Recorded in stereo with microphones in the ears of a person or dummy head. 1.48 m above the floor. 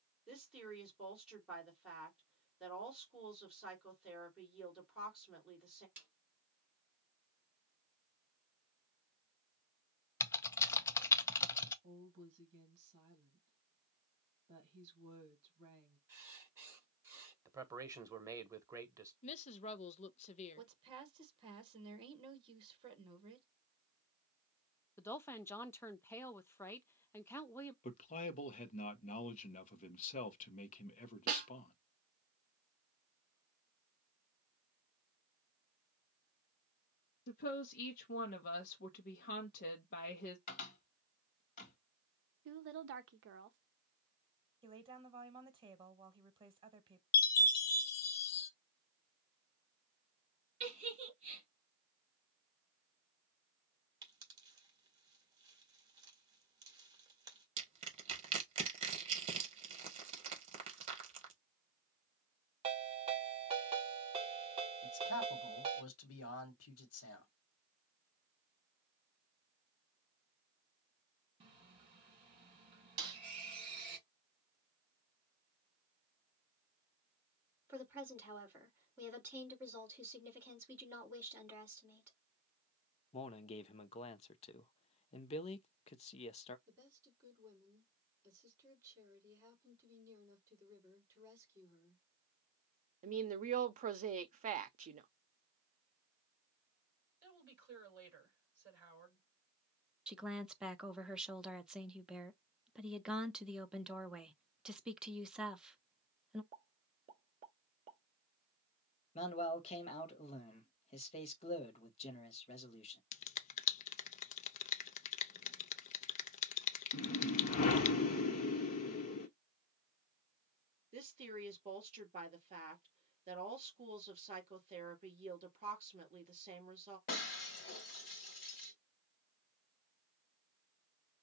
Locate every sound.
0.3 s a woman speaking: 5° right (ahead or behind), 2.5 m
6.0 s a snare drum: 10° right (ahead or behind), 1.4 m
10.2 s typing on a keyboard: 10° left (ahead or behind), 0.6 m
11.8 s a woman speaking: 35° right (ahead or behind), 1.7 m
16.1 s writing: 15° right (ahead or behind), 3 m
17.4 s a man speaking: 15° right (ahead or behind), 0.8 m
19.2 s a woman speaking: 35° left (ahead or behind), 0.6 m
20.6 s a woman speaking: 30° right (ahead or behind), 1.6 m
25.0 s a woman speaking: 10° left (ahead or behind), 0.6 m
27.8 s a man speaking: 40° left (ahead or behind), 1.0 m
31.3 s a snare drum: 40° right (ahead or behind), 1.9 m
37.3 s a woman speaking: 45° left (ahead or behind), 0.8 m
40.5 s a cupboard door: 35° left (ahead or behind), 1.5 m
42.5 s a woman speaking: 50° right (ahead or behind), 0.5 m
44.6 s a woman speaking: 25° right (ahead or behind), 0.9 m
47.1 s a chime: 50° left (ahead or behind), 1.2 m
50.6 s a giggle: 30° right (ahead or behind), 3 m
54.0 s a pop: 25° right (ahead or behind), 1.5 m
57.6 s crushing: 30° right (ahead or behind), 1.7 m
62.6 s a ringtone: 35° right (ahead or behind), 1.9 m
64.8 s a man speaking: 75° left (ahead or behind), 1.3 m
71.4 s a running tap: 30° right (ahead or behind), 3 m
73.0 s a snare drum: 25° right (ahead or behind), 3.5 m
77.7 s a woman speaking: 10° right (ahead or behind), 2.5 m
83.1 s a man speaking: 35° left (ahead or behind), 0.6 m
86.7 s a woman speaking: 15° right (ahead or behind), 3 m
93.0 s a woman speaking: 40° right (ahead or behind), 0.6 m
97.2 s a woman speaking: 10° right (ahead or behind), 4.5 m
100.1 s a woman speaking: 5° right (ahead or behind), 1.0 m
106.5 s a pop: 30° right (ahead or behind), 0.7 m
109.2 s a man speaking: 30° left (ahead or behind), 1.5 m
113.1 s a finger snap: 40° left (ahead or behind), 0.6 m
116.9 s a whoosh: 45° left (ahead or behind), 0.6 m
120.9 s a woman speaking: 35° right (ahead or behind), 3 m
127.1 s breaking glass: 45° left (ahead or behind), 1.7 m